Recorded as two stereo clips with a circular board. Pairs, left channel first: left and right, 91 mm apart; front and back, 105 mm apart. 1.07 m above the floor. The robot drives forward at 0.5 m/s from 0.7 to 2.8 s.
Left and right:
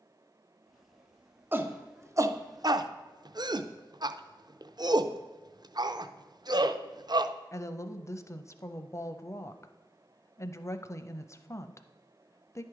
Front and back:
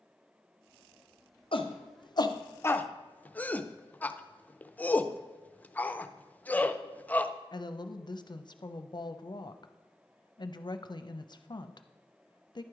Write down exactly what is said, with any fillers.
At a little distance from a bald rock, and directly in its front,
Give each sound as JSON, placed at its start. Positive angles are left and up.
{"t": 1.5, "sound": "a shout", "azimuth_deg": -25, "distance_m": 0.9}
{"t": 7.5, "sound": "a woman speaking", "azimuth_deg": 35, "distance_m": 0.5}